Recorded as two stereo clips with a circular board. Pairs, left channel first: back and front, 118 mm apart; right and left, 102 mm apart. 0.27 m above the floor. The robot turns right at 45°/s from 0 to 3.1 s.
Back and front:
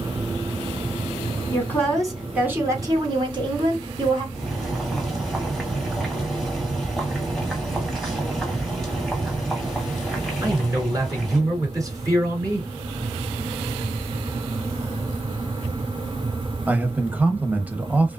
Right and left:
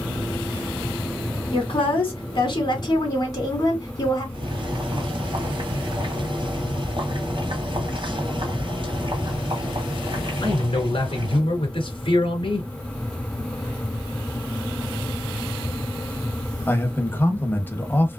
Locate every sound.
1.5 s a woman speaking: 115° right, 2.5 m; by 4.2 s 45° right, 2.5 m
4.3 s boiling: 90° left, 2.5 m
10.4 s a man speaking: 60° right, 2.5 m
16.7 s a man speaking: 55° right, 1.0 m